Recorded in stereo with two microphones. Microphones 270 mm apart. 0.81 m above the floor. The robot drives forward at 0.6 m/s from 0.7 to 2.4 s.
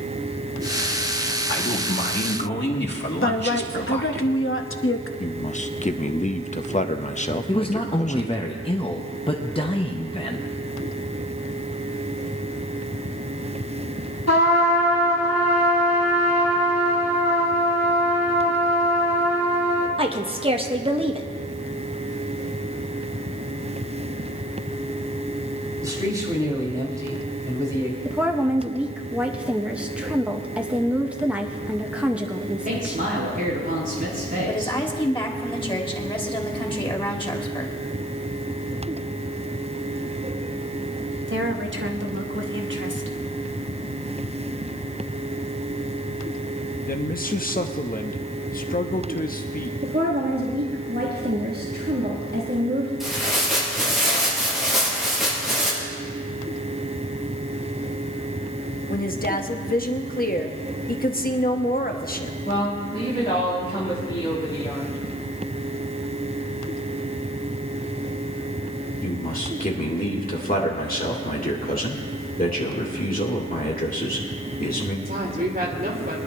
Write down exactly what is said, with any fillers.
I don't mind going if a lunch is provided. You must give me leave to flatter myself. He was not only very ill, but dying then. I can scarcely believe it. The streets were nearly empty, and with the... The poor woman's weak, white fingers trembled as they moved the knife under conjugal instinct. A faint smile appeared upon Smith's face. But his eyes came back from the church and rested on the country around Sharpsburg. Sarah returned the look with interest. Then Mister Sutherland struggled to his feet. The poor woman's weak, white fingers trembled as they moved... When his dazzled vision cleared, he could see no more of the ship. Well, leave it all and come with me over the yard. You must give me leave to flatter myself, my dear cousin, that your refusal of my addresses is me. Besides, we've had enough fun.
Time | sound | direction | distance
1.5 | a man speaking | 50° left (ahead or behind) | 1.8 m
3.2 | a woman speaking | 55° left (ahead or behind) | 0.9 m
5.2 | a man speaking | 30° left (ahead or behind) | 0.6 m
7.5 | a man speaking | 20° left (ahead or behind) | 0.8 m
14.3 | a trumpet | 80° left | 3.5 m
20.0 | a woman speaking | 20° right (ahead or behind) | 0.9 m
25.8 | a man speaking | 15° right (ahead or behind) | 4 m
28.1 | a woman speaking | 5° right (ahead or behind) | 0.9 m
32.6 | a man speaking | 30° right (ahead or behind) | 6.5 m
34.5 | a woman speaking | 20° left (ahead or behind) | 1.8 m
41.3 | a woman speaking | 50° right (ahead or behind) | 1.3 m
46.9 | a man speaking | 35° left (ahead or behind) | 0.6 m
49.8 | a woman speaking | 40° right (ahead or behind) | 1.7 m
53.0 | tearing paper | centre (ahead or behind) | 6 m
58.9 | a woman speaking | 35° left (ahead or behind) | 1.0 m
62.5 | a woman speaking | 25° left (ahead or behind) | 5 m
69.0 | a man speaking | 35° left (ahead or behind) | 2.5 m
75.0 | a woman speaking | 35° right (ahead or behind) | 2.5 m